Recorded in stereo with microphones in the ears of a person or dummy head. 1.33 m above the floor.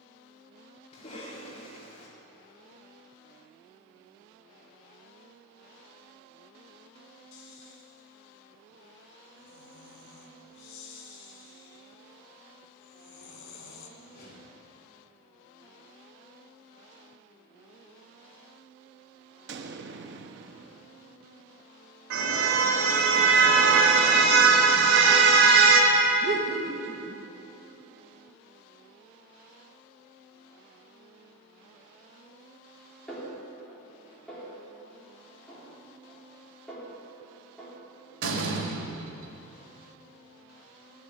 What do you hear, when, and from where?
0.9 s a cough: 40° left (ahead or behind), 3.5 m
7.3 s snoring: 75° left (ahead or behind), 2 m
14.0 s a whoosh: 60° left (ahead or behind), 3 m
19.5 s an explosion: 60° right (ahead or behind), 0.8 m
22.1 s a car horn: 70° right (ahead or behind), 3 m
26.2 s laughter: 40° right (ahead or behind), 1.8 m
33.1 s a snare drum: centre (ahead or behind), 3.5 m
38.2 s a door slam: 70° right (ahead or behind), 1.8 m